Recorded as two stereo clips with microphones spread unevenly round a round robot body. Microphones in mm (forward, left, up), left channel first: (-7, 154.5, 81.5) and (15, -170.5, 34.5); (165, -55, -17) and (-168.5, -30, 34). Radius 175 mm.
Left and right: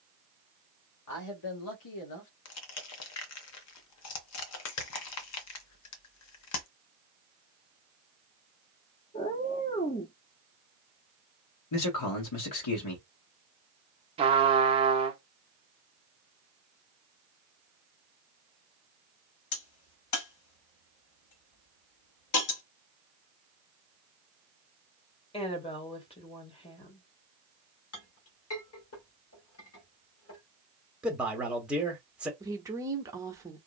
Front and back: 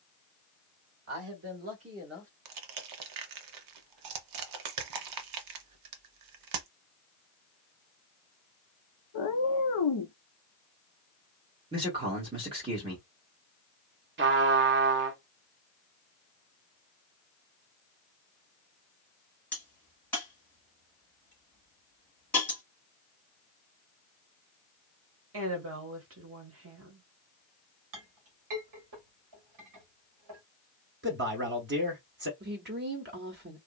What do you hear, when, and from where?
1.1 s a man speaking: 130° left, 1.6 m; by 2.3 s 65° left, 1.0 m
2.5 s crushing: 140° left, 0.6 m
9.1 s a cat meowing: 30° left, 0.6 m
11.7 s a man speaking: 95° left, 1.0 m
14.2 s a trumpet: 135° right, 0.7 m
19.5 s a crack: 80° left, 1.3 m
25.3 s a woman speaking: 165° left, 1.3 m
27.9 s a clink: 140° left, 1.3 m
31.0 s a man speaking: 150° right, 1.2 m
32.4 s a woman speaking: 140° right, 0.9 m